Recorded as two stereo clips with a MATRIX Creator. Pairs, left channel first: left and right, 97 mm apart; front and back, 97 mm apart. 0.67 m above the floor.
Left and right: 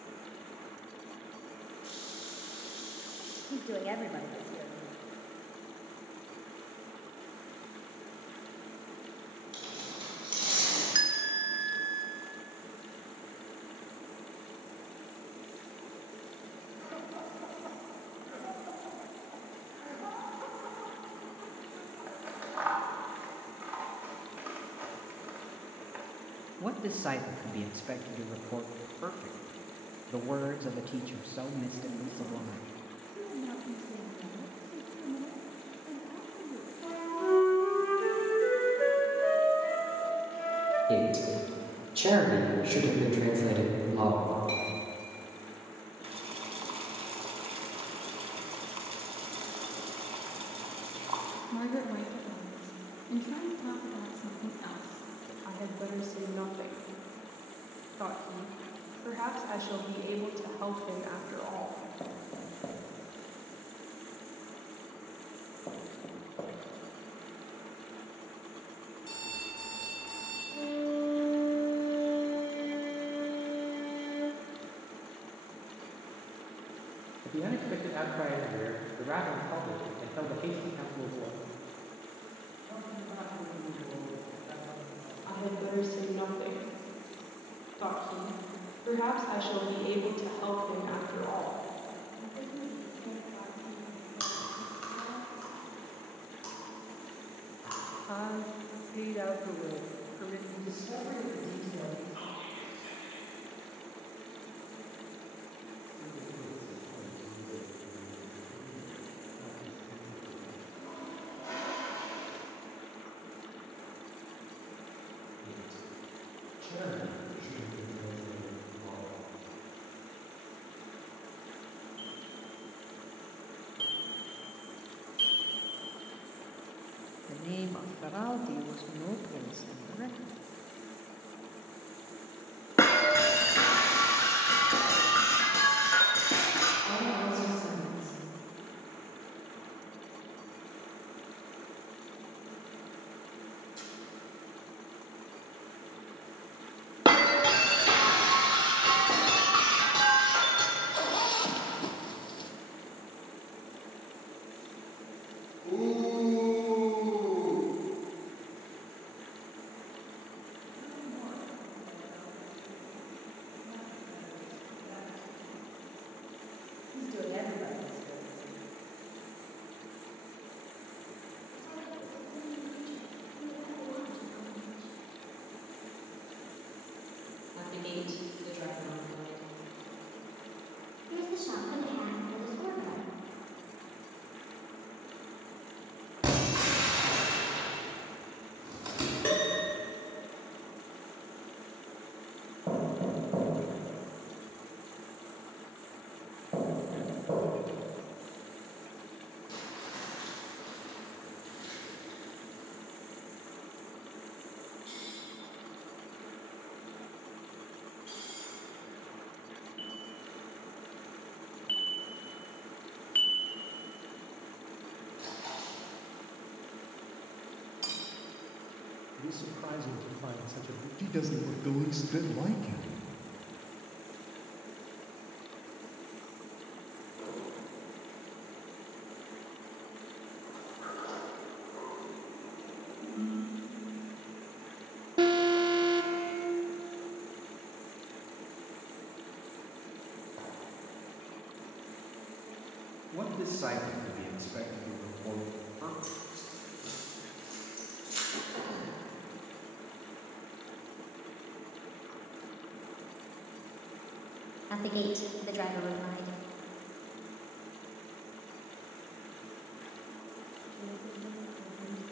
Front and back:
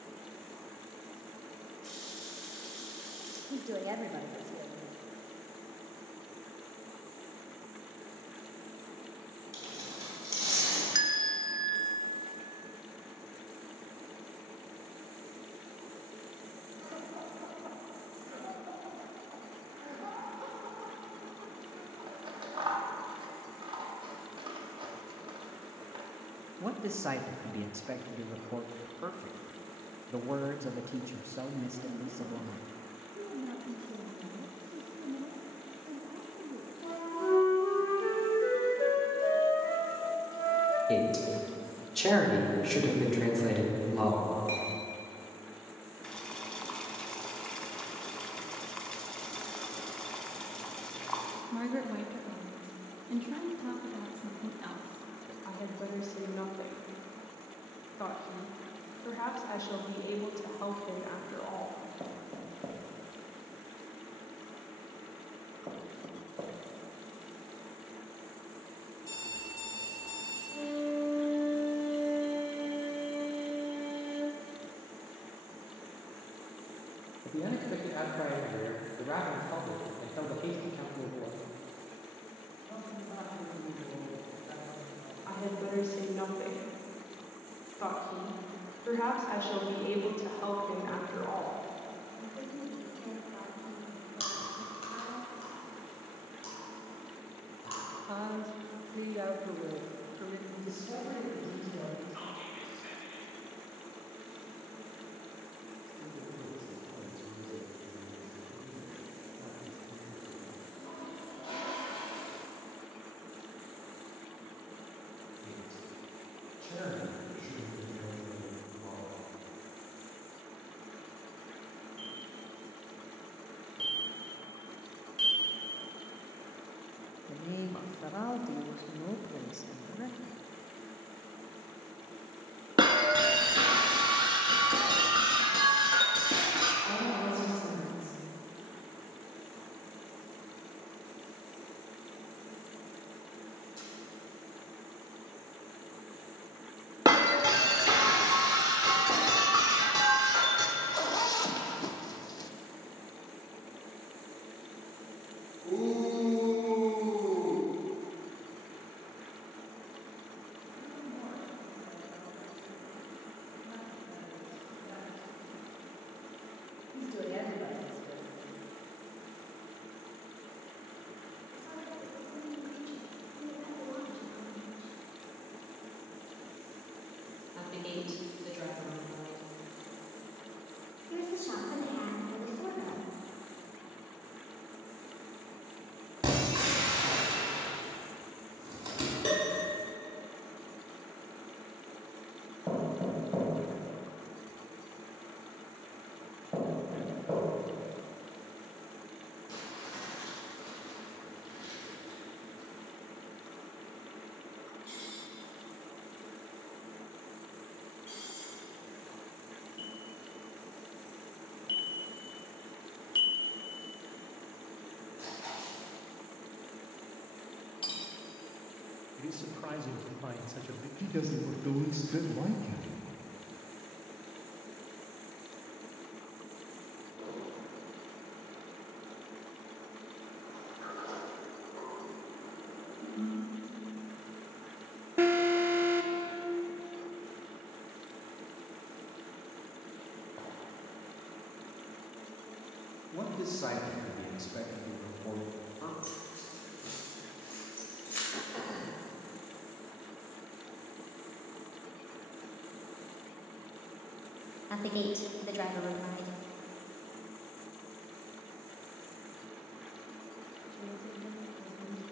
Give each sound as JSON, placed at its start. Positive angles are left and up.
{"t": 1.8, "sound": "a running tap", "azimuth_deg": 90, "distance_m": 2.0}
{"t": 3.5, "sound": "a woman speaking", "azimuth_deg": 150, "distance_m": 0.6}
{"t": 9.5, "sound": "tearing paper", "azimuth_deg": -125, "distance_m": 2.5}
{"t": 10.9, "sound": "a bell", "azimuth_deg": -130, "distance_m": 0.7}
{"t": 16.8, "sound": "laughter", "azimuth_deg": -145, "distance_m": 1.3}
{"t": 22.1, "sound": "scissors", "azimuth_deg": -160, "distance_m": 0.8}
{"t": 26.6, "sound": "a man speaking", "azimuth_deg": -150, "distance_m": 0.5}
{"t": 31.8, "sound": "a woman speaking", "azimuth_deg": -175, "distance_m": 0.7}
{"t": 36.8, "sound": "a flute", "azimuth_deg": 15, "distance_m": 1.4}
{"t": 40.9, "sound": "a man speaking", "azimuth_deg": -85, "distance_m": 1.8}
{"t": 44.5, "sound": "a clink", "azimuth_deg": -115, "distance_m": 2.5}
{"t": 46.0, "sound": "boiling", "azimuth_deg": -80, "distance_m": 0.7}
{"t": 51.5, "sound": "a woman speaking", "azimuth_deg": 110, "distance_m": 0.6}
{"t": 55.5, "sound": "a woman speaking", "azimuth_deg": -40, "distance_m": 0.9}
{"t": 62.0, "sound": "knocking", "azimuth_deg": 145, "distance_m": 0.9}
{"t": 69.0, "sound": "an alarm clock", "azimuth_deg": 55, "distance_m": 2.0}
{"t": 70.5, "sound": "a violin", "azimuth_deg": 105, "distance_m": 1.3}
{"t": 77.2, "sound": "a man speaking", "azimuth_deg": -30, "distance_m": 0.8}
{"t": 82.7, "sound": "a man speaking", "azimuth_deg": -40, "distance_m": 2.0}
{"t": 85.3, "sound": "a woman speaking", "azimuth_deg": 65, "distance_m": 1.5}
{"t": 92.2, "sound": "a woman speaking", "azimuth_deg": 85, "distance_m": 3.0}
{"t": 94.2, "sound": "chewing", "azimuth_deg": 10, "distance_m": 2.5}
{"t": 98.1, "sound": "a woman speaking", "azimuth_deg": 150, "distance_m": 0.7}
{"t": 100.5, "sound": "a man speaking", "azimuth_deg": -70, "distance_m": 3.5}
{"t": 102.1, "sound": "whispering", "azimuth_deg": 95, "distance_m": 2.5}
{"t": 105.9, "sound": "a man speaking", "azimuth_deg": 155, "distance_m": 1.8}
{"t": 110.6, "sound": "a toilet flushing", "azimuth_deg": 30, "distance_m": 1.7}
{"t": 115.4, "sound": "a man speaking", "azimuth_deg": -80, "distance_m": 3.5}
{"t": 122.0, "sound": "a bell", "azimuth_deg": -80, "distance_m": 4.0}
{"t": 127.3, "sound": "a woman speaking", "azimuth_deg": 25, "distance_m": 0.5}
{"t": 132.8, "sound": "breaking glass", "azimuth_deg": 150, "distance_m": 1.1}
{"t": 136.8, "sound": "a woman speaking", "azimuth_deg": 10, "distance_m": 2.5}
{"t": 143.8, "sound": "a camera shutter", "azimuth_deg": 45, "distance_m": 4.0}
{"t": 147.1, "sound": "breaking glass", "azimuth_deg": -130, "distance_m": 0.9}
{"t": 150.8, "sound": "a zipper", "azimuth_deg": 50, "distance_m": 0.5}
{"t": 155.6, "sound": "a shout", "azimuth_deg": 55, "distance_m": 4.0}
{"t": 160.8, "sound": "a woman speaking", "azimuth_deg": -75, "distance_m": 3.5}
{"t": 166.9, "sound": "a woman speaking", "azimuth_deg": -50, "distance_m": 1.6}
{"t": 171.5, "sound": "a woman speaking", "azimuth_deg": 105, "distance_m": 2.0}
{"t": 177.6, "sound": "a woman speaking", "azimuth_deg": -95, "distance_m": 2.5}
{"t": 181.1, "sound": "a woman speaking", "azimuth_deg": -60, "distance_m": 1.8}
{"t": 186.2, "sound": "breaking glass", "azimuth_deg": -135, "distance_m": 2.5}
{"t": 189.2, "sound": "a piano", "azimuth_deg": 20, "distance_m": 2.0}
{"t": 192.7, "sound": "knocking", "azimuth_deg": -110, "distance_m": 3.0}
{"t": 199.5, "sound": "crumpling", "azimuth_deg": 45, "distance_m": 4.0}
{"t": 204.9, "sound": "cutlery clinking", "azimuth_deg": -70, "distance_m": 4.0}
{"t": 209.8, "sound": "a bell", "azimuth_deg": 20, "distance_m": 0.7}
{"t": 215.2, "sound": "a splash", "azimuth_deg": -110, "distance_m": 3.5}
{"t": 217.8, "sound": "cutlery clinking", "azimuth_deg": -30, "distance_m": 0.7}
{"t": 219.2, "sound": "a man speaking", "azimuth_deg": -100, "distance_m": 0.8}
{"t": 221.0, "sound": "a man speaking", "azimuth_deg": 175, "distance_m": 0.6}
{"t": 227.2, "sound": "an explosion", "azimuth_deg": 165, "distance_m": 1.7}
{"t": 230.4, "sound": "a sliding door", "azimuth_deg": 45, "distance_m": 3.5}
{"t": 233.0, "sound": "a ringtone", "azimuth_deg": -40, "distance_m": 1.8}
{"t": 235.2, "sound": "an alarm", "azimuth_deg": -115, "distance_m": 0.6}
{"t": 240.4, "sound": "a clink", "azimuth_deg": -70, "distance_m": 1.5}
{"t": 243.1, "sound": "a man speaking", "azimuth_deg": -30, "distance_m": 1.3}
{"t": 246.0, "sound": "keys jangling", "azimuth_deg": -70, "distance_m": 2.0}
{"t": 248.3, "sound": "throat clearing", "azimuth_deg": -85, "distance_m": 0.8}
{"t": 254.7, "sound": "a woman speaking", "azimuth_deg": 45, "distance_m": 0.9}
{"t": 260.7, "sound": "a woman speaking", "azimuth_deg": -80, "distance_m": 1.2}